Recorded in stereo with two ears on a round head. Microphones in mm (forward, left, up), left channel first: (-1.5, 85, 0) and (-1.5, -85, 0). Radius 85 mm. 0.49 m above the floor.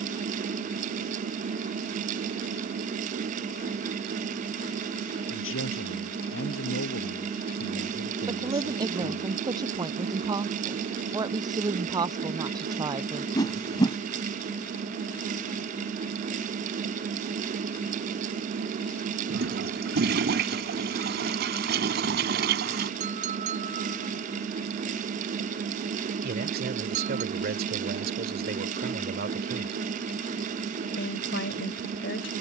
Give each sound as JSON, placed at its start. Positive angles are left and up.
{"t": 5.3, "sound": "a man speaking", "side_deg": 75}
{"t": 8.3, "sound": "a woman speaking", "side_deg": -20}
{"t": 13.3, "sound": "a whoosh", "side_deg": 20}
{"t": 19.3, "sound": "a toilet flushing", "side_deg": -55}
{"t": 23.0, "sound": "a clink", "side_deg": -40}
{"t": 26.2, "sound": "a man speaking", "side_deg": -55}
{"t": 30.9, "sound": "a woman speaking", "side_deg": 65}